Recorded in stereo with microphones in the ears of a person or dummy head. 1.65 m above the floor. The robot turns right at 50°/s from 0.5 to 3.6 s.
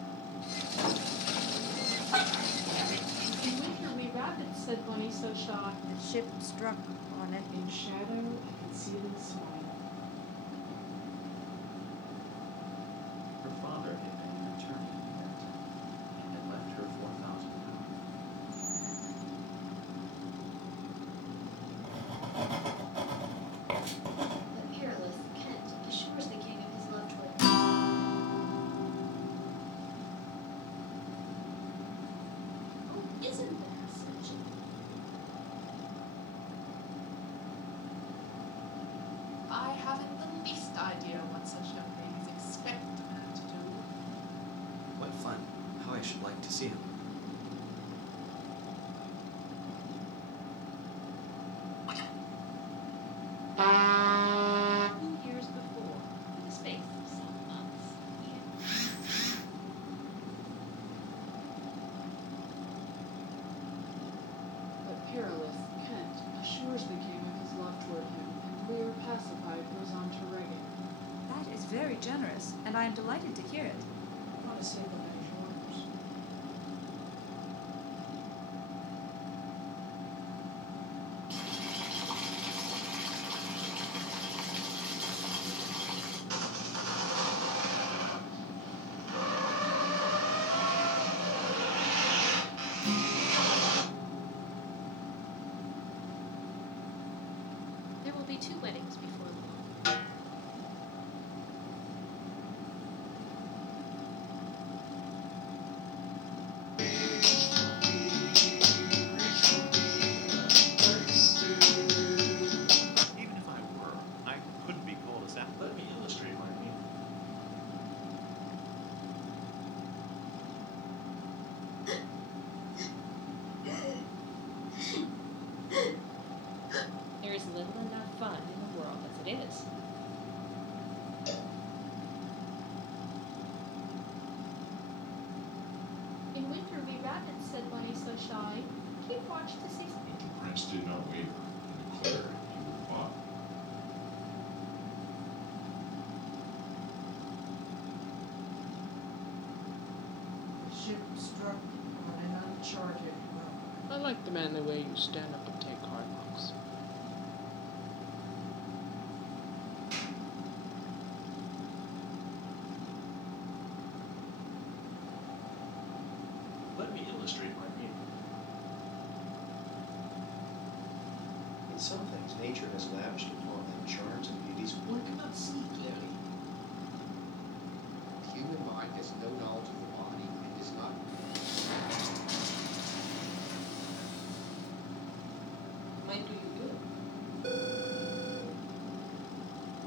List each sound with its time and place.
0.8 s a sliding door: 135° left, 2.5 m; by 2.0 s 165° right, 2.5 m
2.1 s a dog barking: 10° right (ahead or behind), 4 m; by 3.9 s 70° right (ahead or behind), 4 m
3.4 s a woman speaking: 30° right (ahead or behind), 1.9 m; by 5.7 s 20° right (ahead or behind), 1.9 m
5.8 s a woman speaking: 55° left (ahead or behind), 0.6 m
7.5 s a woman speaking: 45° right (ahead or behind), 1.0 m
13.4 s a man speaking: 80° right, 2.5 m
18.5 s a squeak: 45° left (ahead or behind), 1.9 m
21.8 s writing: 30° right (ahead or behind), 1.1 m
24.5 s a woman speaking: 55° right (ahead or behind), 4.5 m
27.4 s a guitar: 80° left, 0.7 m
32.9 s a woman speaking: 80° right, 4 m
39.5 s a woman speaking: 75° left (ahead or behind), 2 m
45.0 s a man speaking: 65° right (ahead or behind), 1.3 m
51.9 s chewing: 65° left (ahead or behind), 1.4 m
53.6 s a trumpet: 35° right (ahead or behind), 1.0 m
55.0 s a woman speaking: 35° left (ahead or behind), 1.4 m
58.5 s a phone buzzing: 55° right (ahead or behind), 5 m
64.8 s a woman speaking: 20° right (ahead or behind), 2.5 m
71.3 s a woman speaking: 55° left (ahead or behind), 1.0 m
74.4 s a woman speaking: 70° right (ahead or behind), 3 m
81.3 s boiling: 10° right (ahead or behind), 1.6 m
86.3 s sawing: 80° right, 1.6 m
92.8 s a guitar: 40° right (ahead or behind), 2 m
98.0 s a woman speaking: 55° left (ahead or behind), 1.1 m
99.8 s a snare drum: 45° left (ahead or behind), 3 m
106.8 s a guitar: 40° left (ahead or behind), 0.7 m
113.2 s a man speaking: 45° right (ahead or behind), 0.6 m
115.6 s a man speaking: 75° right (ahead or behind), 3.5 m
121.9 s a gasp: 70° left (ahead or behind), 1.0 m
127.2 s a woman speaking: 30° right (ahead or behind), 1.1 m
131.3 s a cowbell: 50° left (ahead or behind), 2.5 m
136.3 s a woman speaking: 20° right (ahead or behind), 1.7 m
140.0 s a man speaking: 65° right (ahead or behind), 5 m
142.0 s a cowbell: 40° left (ahead or behind), 1.3 m
150.5 s a woman speaking: 80° right, 2.5 m
153.9 s a woman speaking: 25° left (ahead or behind), 0.7 m
159.9 s a clap: 55° right (ahead or behind), 5 m
166.7 s a man speaking: 40° left (ahead or behind), 3.5 m
171.7 s a man speaking: 45° left (ahead or behind), 4 m
174.8 s a man speaking: 25° right (ahead or behind), 3.5 m
178.2 s a man speaking: 60° right (ahead or behind), 1.8 m
181.1 s an explosion: 55° left (ahead or behind), 2.0 m
185.9 s a man speaking: 55° right (ahead or behind), 5 m
187.4 s a phone ringing: 60° right (ahead or behind), 5 m